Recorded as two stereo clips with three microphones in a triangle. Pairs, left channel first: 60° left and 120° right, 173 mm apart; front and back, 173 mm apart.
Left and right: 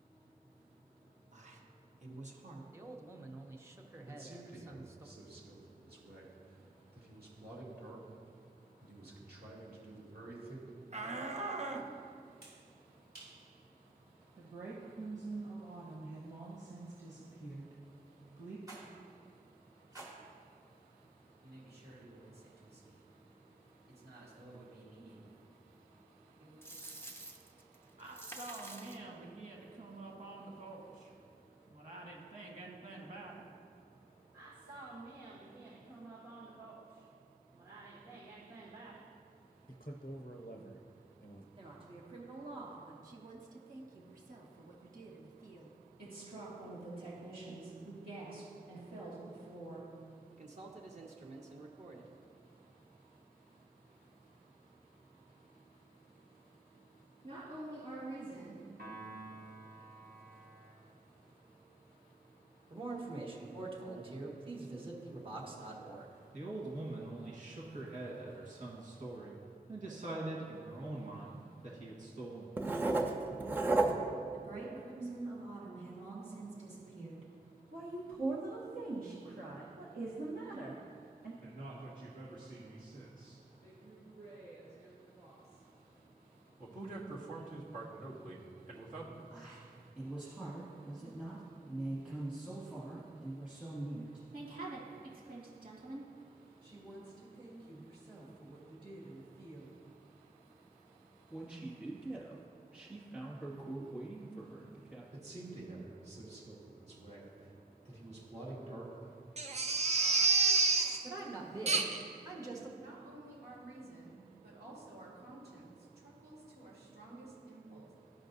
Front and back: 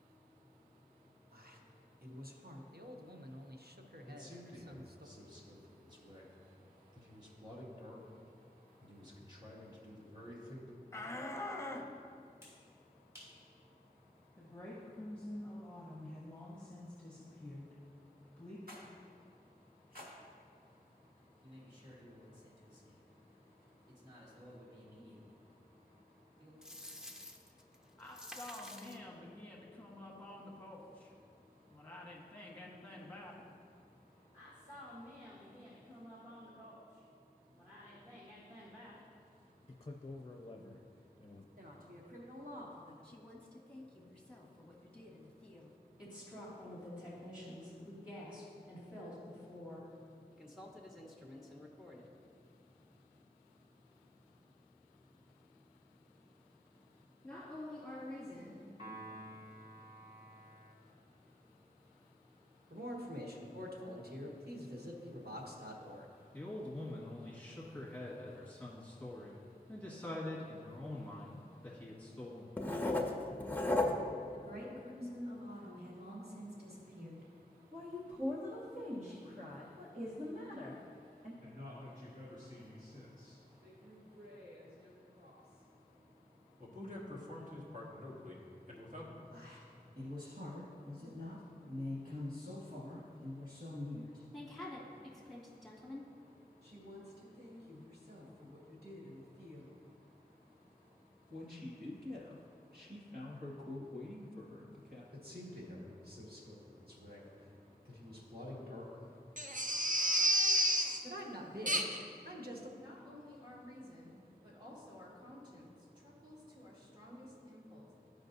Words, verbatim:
It was hard. The old woman only shook her head. It seemed to him so still in this way that he was blotting darkly, and he was contriving to do the very thing. Ah! The bright crimson of autumn had long since disappeared. Bleak. You may be sure he wouldn't stay to sleep. It's not as though it would be immediate. I saw him begin to come up on the porch, but I didn't think anything about it. I saw him begin to come up on the porch, but I didn't think anything about it. He clicked over a lever. There ought to be a criminal law for when she wants to thank you herself for what you did in the field. It struck one of the technicians, who gasped and fell to the floor. He consulted his instruments and recorded. Not only our reason. For more information or to volunteer, please visit legal box dot org. The old woman only shook her head at her son's story and decided in her own mind that he had stolen. The bright crimson of autumn had long since disappeared. Why, you poor little thing, she cried. What is the matter? And, and not that you've ever seen me since. Well, Buddha performed his part nobly and without... It was hard, was it not? May come so far, and we're so near it. Thank heaven, exclaimed the gentleman. She wants to thank you herself for what you did in the field. When she did get up, she found her court waiting for her in the cabin. It seemed to him, so still in its way, that he was blotting darkly. But I'm not big. I'm just a... Not only our reason, but also our conscience truckles to our strongest impulse.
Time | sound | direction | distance
1.3 | a man speaking | 160° right | 0.9 m
2.7 | a man speaking | 170° left | 0.7 m
4.1 | a man speaking | 120° right | 2.0 m
10.9 | a shout | 70° right | 0.8 m
12.4 | a finger snap | 105° right | 2.5 m
14.4 | a woman speaking | 80° right | 1.1 m
18.7 | a rattle | 175° left | 1.4 m
21.4 | a man speaking | 115° right | 2.5 m
26.6 | a dropped coin | 100° left | 0.5 m
28.0 | a woman speaking | 80° right | 1.5 m
34.3 | a woman speaking | 105° right | 1.4 m
39.7 | a man speaking | 50° left | 0.6 m
41.6 | a woman speaking | 170° right | 0.8 m
43.0 | a woman speaking | 85° right | 1.3 m
46.0 | a woman speaking | 100° right | 2.5 m
50.3 | a man speaking | 90° right | 0.7 m
57.2 | a woman speaking | 85° right | 2.5 m
58.8 | a piano | 125° right | 1.6 m
62.7 | a man speaking | 175° right | 1.3 m
66.3 | a man speaking | 80° right | 1.6 m
72.6 | writing | 60° right | 0.7 m
74.3 | a woman speaking | 170° right | 2.5 m
77.7 | a woman speaking | 140° right | 1.0 m
81.4 | a man speaking | 145° right | 1.7 m
83.6 | a woman speaking | 165° right | 1.3 m
86.6 | a man speaking | 150° right | 1.6 m
89.3 | a man speaking | 160° left | 1.6 m
94.3 | a woman speaking | 90° right | 2 m
96.6 | a woman speaking | straight behind | 2 m
101.3 | a man speaking | 160° left | 2 m
105.1 | a man speaking | 165° right | 1.7 m
109.4 | a baby crying | 155° right | 0.5 m
111.0 | a woman speaking | 175° left | 1.2 m
112.8 | a woman speaking | 120° right | 2.5 m